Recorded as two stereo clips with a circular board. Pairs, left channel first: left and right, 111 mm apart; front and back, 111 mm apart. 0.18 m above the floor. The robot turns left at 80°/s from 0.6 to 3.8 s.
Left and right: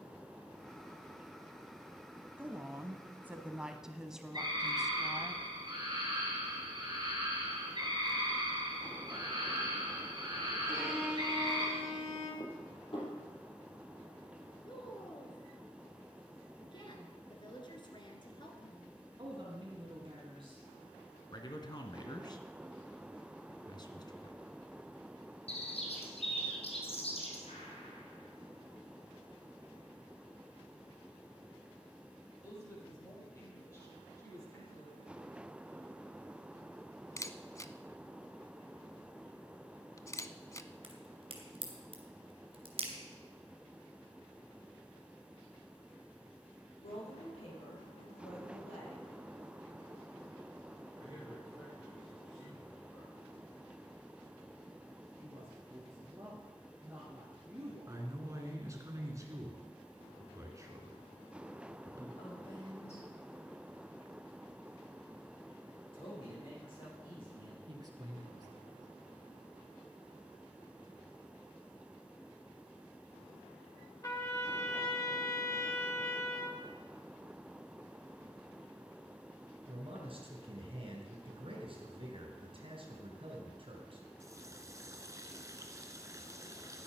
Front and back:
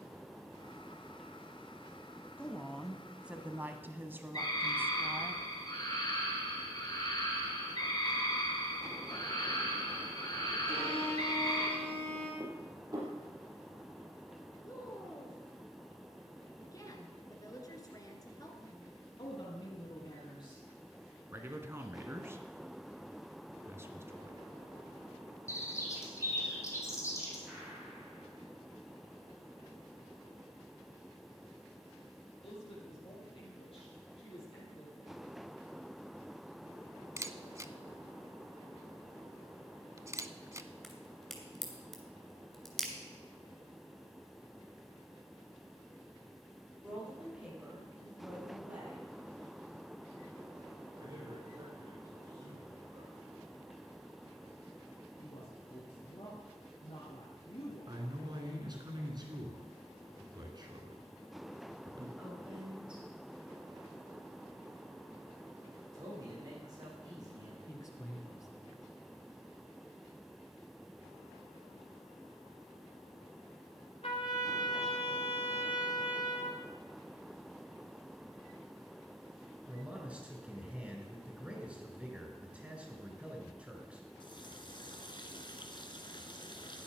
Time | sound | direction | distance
2.4 | a woman speaking | 50° right | 1.0 m
4.3 | a scream | 50° right | 3 m
10.7 | a violin | 170° right | 4 m
12.4 | dishes clattering | 125° left | 4 m
14.6 | a woman speaking | 50° left | 2 m
19.2 | a woman speaking | 45° right | 5 m
21.3 | a man speaking | 120° left | 1.5 m
25.5 | a bird | 65° left | 3 m
27.5 | a gunshot | 105° left | 7 m
32.4 | a woman speaking | 30° left | 6.5 m
37.2 | a camera shutter | 135° left | 0.6 m
40.8 | a crack | 85° right | 2.5 m
46.8 | a woman speaking | 100° left | 6 m
51.0 | a man speaking | 125° left | 6 m
55.2 | a woman speaking | 15° right | 2.5 m
57.9 | a man speaking | 145° right | 2.5 m
62.2 | a woman speaking | 100° left | 8 m
65.9 | a man speaking | 125° left | 8 m
67.7 | a man speaking | 50° right | 2 m
74.0 | a trumpet | 30° left | 8 m
79.7 | a man speaking | 105° right | 2.5 m
84.2 | a running tap | 35° right | 1.3 m